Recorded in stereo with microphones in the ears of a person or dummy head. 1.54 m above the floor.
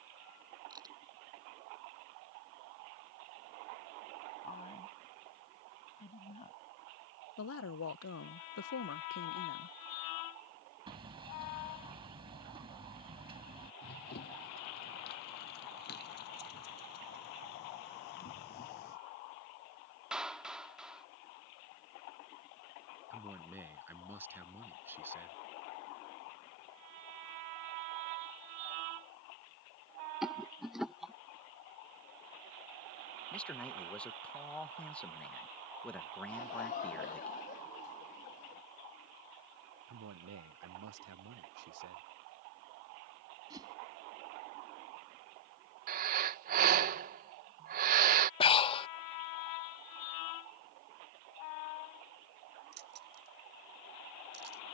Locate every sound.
0.7 s a crack: 20° right (ahead or behind)
4.4 s a woman speaking: 35° left (ahead or behind)
7.4 s a woman speaking: 80° left
10.9 s hammering: 25° right (ahead or behind)
13.8 s running footsteps: 60° left (ahead or behind); by 19.0 s 55° left (ahead or behind)
20.1 s a clap: 5° right (ahead or behind)
23.1 s a man speaking: 10° right (ahead or behind)
30.2 s a rattle: centre (ahead or behind)
33.3 s a man speaking: 5° left (ahead or behind)
36.3 s laughter: 45° left (ahead or behind)
39.9 s a man speaking: 75° right (ahead or behind)
43.5 s a whoosh: 20° right (ahead or behind)
45.9 s breathing: 45° right (ahead or behind)
48.4 s breathing: 30° left (ahead or behind)
52.7 s keys jangling: 55° right (ahead or behind)